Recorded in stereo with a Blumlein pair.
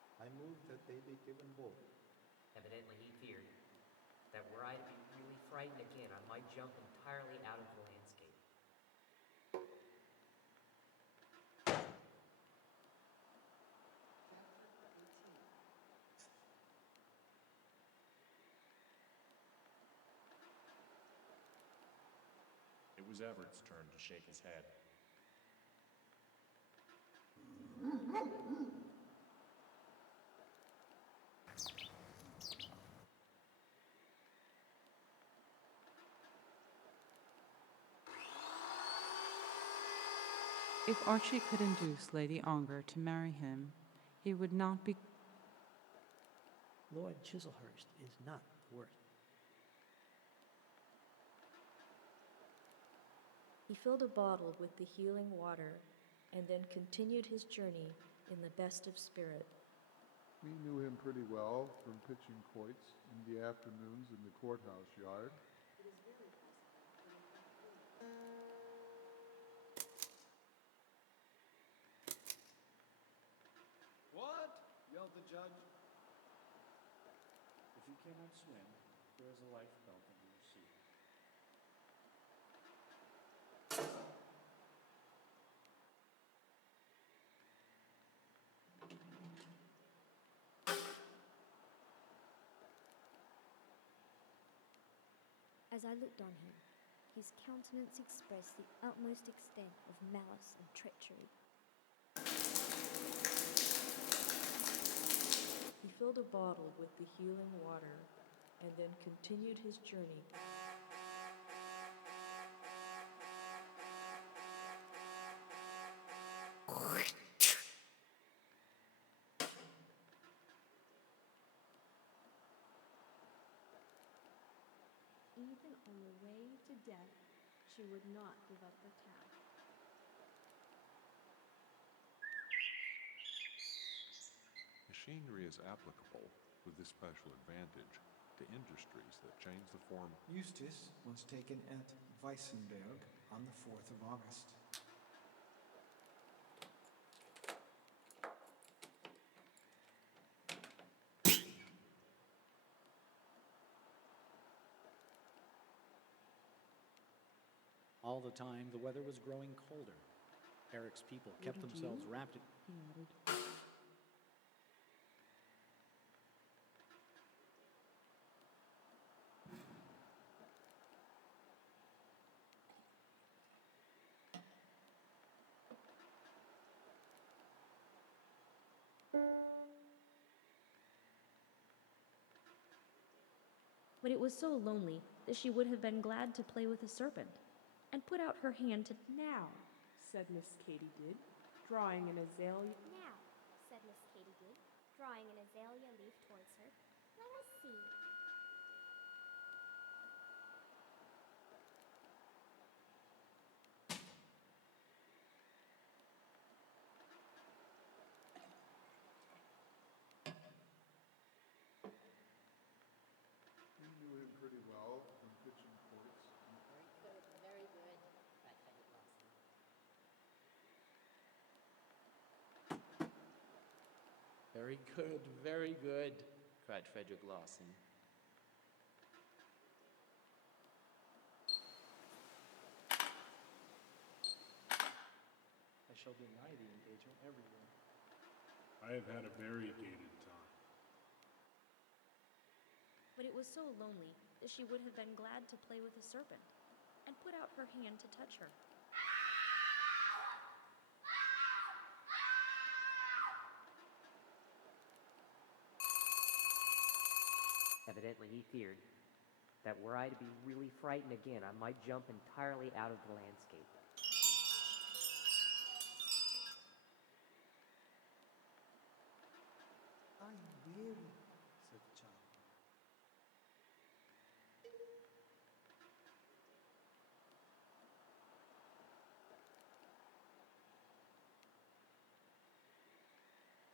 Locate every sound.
0.2 s a man speaking: 30° right, 3.5 m
2.5 s a man speaking: 45° left, 3 m
9.5 s tapping: 50° right, 1.2 m
11.7 s a gunshot: 35° left, 0.7 m
14.3 s a man speaking: 70° right, 3.5 m
16.2 s footsteps: 30° right, 4.5 m
23.0 s a man speaking: 35° right, 1.8 m
27.4 s a dog barking: 15° right, 4.5 m
31.5 s a bird: 25° left, 0.5 m
38.1 s a blender: 55° left, 3 m
40.9 s a woman speaking: 25° right, 0.5 m
46.9 s a man speaking: 20° right, 1.3 m
53.7 s a woman speaking: 60° right, 0.6 m
60.4 s a man speaking: 45° left, 0.8 m
65.8 s a woman speaking: 60° left, 3 m
68.0 s a guitar: 55° left, 3 m
69.8 s a camera shutter: 50° right, 1.1 m
74.1 s a man speaking: 60° left, 1.8 m
77.8 s a man speaking: 45° right, 2 m
83.7 s a door slam: 15° right, 4.5 m
88.7 s a drawer: 15° right, 2.5 m
90.7 s a snare drum: 35° left, 2.5 m
95.7 s a woman speaking: 65° left, 0.6 m
102.2 s dripping: 40° left, 1.5 m
105.8 s a woman speaking: 65° left, 1.0 m
110.3 s an alarm: 40° right, 3.5 m
116.7 s throat clearing: 30° left, 1.0 m
119.4 s a snare drum: 35° left, 2.0 m
125.4 s a woman speaking: 40° left, 1.6 m
132.2 s a bird: 40° right, 4 m
134.9 s a man speaking: 50° left, 1.1 m
140.3 s a man speaking: 45° right, 2 m
144.7 s a squeak: 10° right, 0.7 m
151.2 s a clunk: 35° right, 0.6 m
158.0 s a man speaking: 10° right, 1.3 m
161.4 s a woman speaking: 15° left, 1.3 m
163.3 s a snare drum: 55° left, 2 m
169.4 s an explosion: 15° right, 3.5 m
172.7 s a clink: 55° right, 1.4 m
179.1 s a piano: 70° right, 0.8 m
184.0 s a woman speaking: 45° left, 0.6 m
189.1 s a woman speaking: 65° left, 0.6 m
192.8 s a woman speaking: 40° right, 1.1 m
197.3 s a flute: 70° right, 5 m
203.9 s crushing: 25° left, 1.6 m
208.3 s a clink: 40° right, 1.9 m
213.8 s a man speaking: 60° left, 1.7 m
216.7 s a woman speaking: 40° right, 4.5 m
222.7 s tapping: straight ahead, 0.8 m
224.5 s a woman speaking: 40° right, 1.3 m
231.5 s a camera shutter: 50° left, 1.1 m
235.9 s a man speaking: 45° right, 2 m
238.8 s a man speaking: 20° left, 2 m
243.2 s a woman speaking: 60° left, 0.7 m
248.9 s a scream: 65° right, 1.7 m
255.8 s a phone ringing: 50° left, 1.1 m
257.9 s a man speaking: 45° left, 0.7 m
264.0 s a chime: 50° right, 2.5 m
270.2 s a man speaking: 30° left, 2.5 m
274.6 s a cowbell: 20° right, 5.5 m